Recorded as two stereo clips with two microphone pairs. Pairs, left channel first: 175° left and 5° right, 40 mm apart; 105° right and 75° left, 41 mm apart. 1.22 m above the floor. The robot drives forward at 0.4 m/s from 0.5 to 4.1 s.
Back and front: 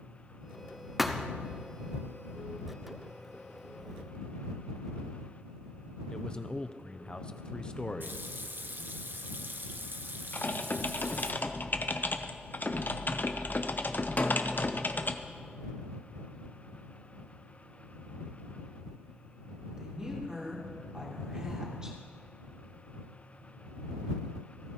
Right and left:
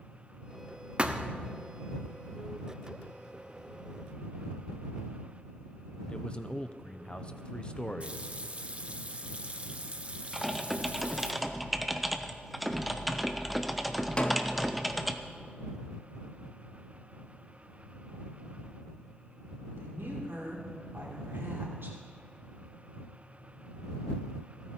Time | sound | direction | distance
1.0 | a thud | 75° left | 0.6 m
6.1 | a man speaking | 135° right | 0.5 m
8.0 | a running tap | 25° left | 0.7 m
10.3 | typing on a keyboard | 170° left | 0.6 m
14.2 | a snare drum | 155° right | 0.8 m
19.8 | a woman speaking | 65° left | 3 m